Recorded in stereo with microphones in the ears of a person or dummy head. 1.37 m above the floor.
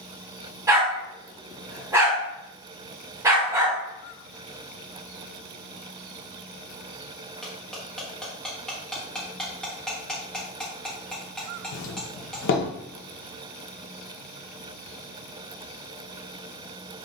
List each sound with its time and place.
0.7 s a dog barking: 20° right (ahead or behind), 1.6 m
7.4 s cutlery clinking: centre (ahead or behind), 1.3 m
11.7 s a doorbell: 65° left (ahead or behind), 0.8 m